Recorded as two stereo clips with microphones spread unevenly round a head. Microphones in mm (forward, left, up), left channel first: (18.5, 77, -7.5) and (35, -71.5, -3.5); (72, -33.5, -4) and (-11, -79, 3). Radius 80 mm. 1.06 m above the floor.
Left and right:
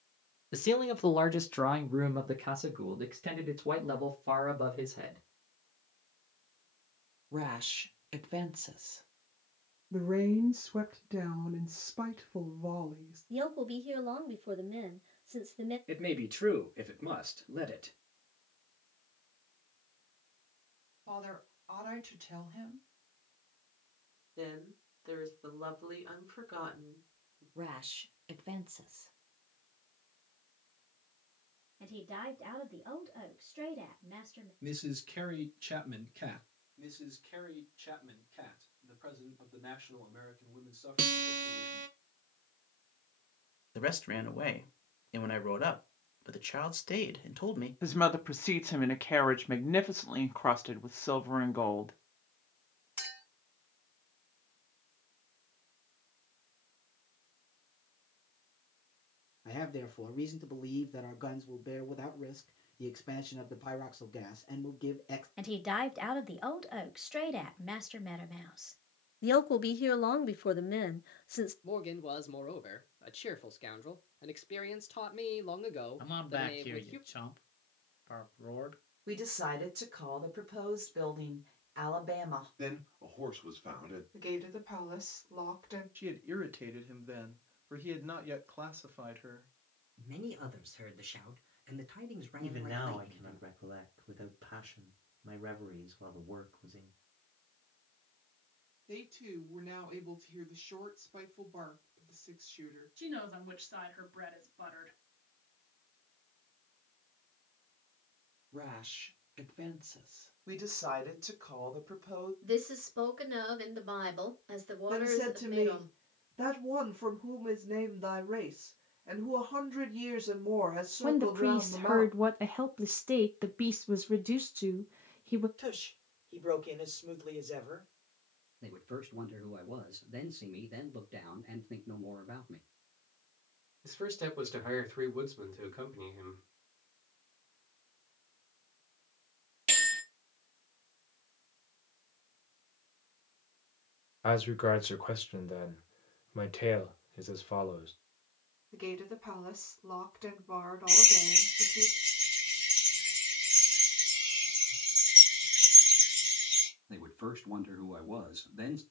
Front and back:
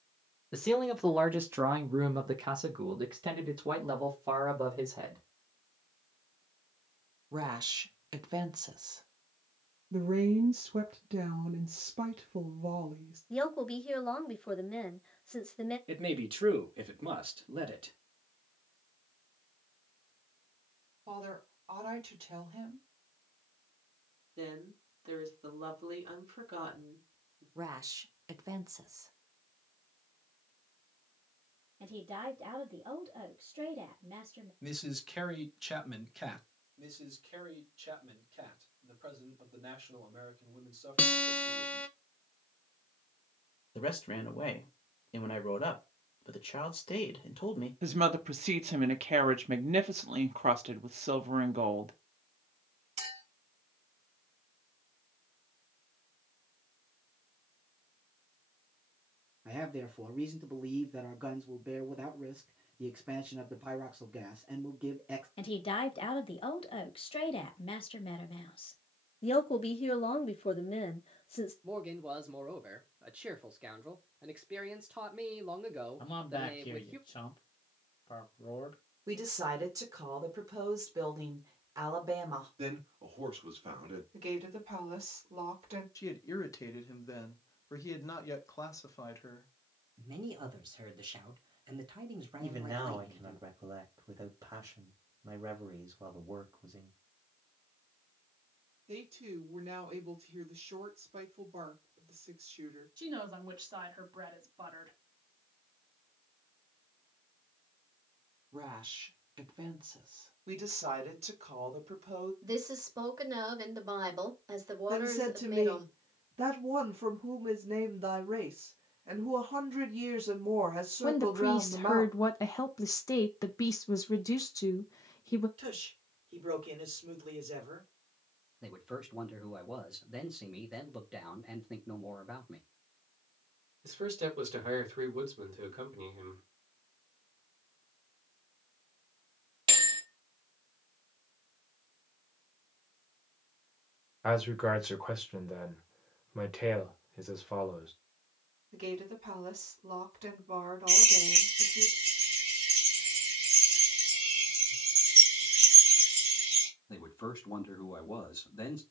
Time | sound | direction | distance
0.5 | a man speaking | 105° left | 0.8 m
7.3 | a woman speaking | 130° right | 0.9 m
9.9 | a woman speaking | 160° right | 0.6 m
13.3 | a woman speaking | 45° right | 0.8 m
15.9 | a man speaking | 125° right | 1.3 m
21.1 | a woman speaking | 130° right | 2.5 m
24.4 | a woman speaking | 145° right | 2.5 m
27.6 | a woman speaking | 115° right | 0.9 m
31.8 | a woman speaking | 135° right | 1.9 m
34.6 | a man speaking | 65° right | 1.5 m
36.8 | a man speaking | 155° right | 2.5 m
41.0 | a guitar | 45° right | 0.6 m
43.8 | a man speaking | 70° left | 0.8 m
47.8 | a woman speaking | 175° left | 0.6 m
53.0 | a clink | 160° right | 2.5 m
59.5 | a man speaking | 135° left | 0.7 m
65.4 | a woman speaking | 5° left | 1.2 m
69.2 | a woman speaking | 75° left | 0.5 m
71.6 | a man speaking | 130° left | 0.6 m
76.0 | a man speaking | 85° left | 0.8 m
79.1 | a woman speaking | 100° right | 1.5 m
82.6 | a man speaking | 130° right | 1.7 m
84.1 | a woman speaking | 150° right | 2.5 m
86.0 | a man speaking | 10° right | 1.0 m
90.0 | a man speaking | 115° right | 2 m
92.4 | a man speaking | 110° right | 1.8 m
98.9 | a woman speaking | 140° right | 2 m
103.0 | a woman speaking | 115° right | 2 m
108.5 | a woman speaking | 115° right | 2.5 m
110.5 | a woman speaking | 155° right | 2.5 m
112.4 | a woman speaking | 100° right | 1.5 m
114.9 | a woman speaking | 140° right | 1.5 m
121.0 | a woman speaking | 10° right | 0.6 m
125.6 | a man speaking | 135° right | 3 m
128.6 | a man speaking | 65° right | 1.1 m
133.8 | a man speaking | 155° right | 2.5 m
139.7 | a bell | 125° right | 1.9 m
144.2 | a man speaking | 120° left | 0.9 m
148.7 | a woman speaking | 160° right | 3 m
150.9 | a drill | 165° right | 2 m
156.9 | a man speaking | 15° right | 1.5 m